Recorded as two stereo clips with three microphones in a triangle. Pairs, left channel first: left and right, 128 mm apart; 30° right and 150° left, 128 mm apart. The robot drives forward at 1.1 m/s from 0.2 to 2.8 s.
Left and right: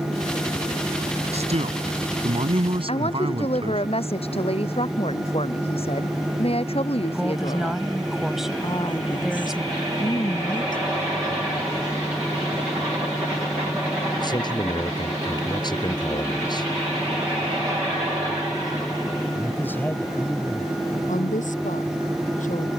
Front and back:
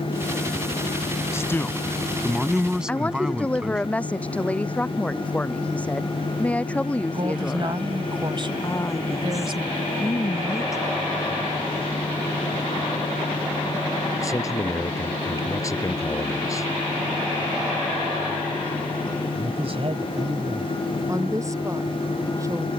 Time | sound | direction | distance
1.3 | a man speaking | 95° right | ?
2.9 | a woman speaking | 50° left | ?
7.1 | a woman speaking | 175° right | ?
8.6 | a woman speaking | 35° left | ?
14.2 | a man speaking | 35° left | ?
19.4 | a man speaking | 160° left | ?
21.1 | a woman speaking | 85° left | ?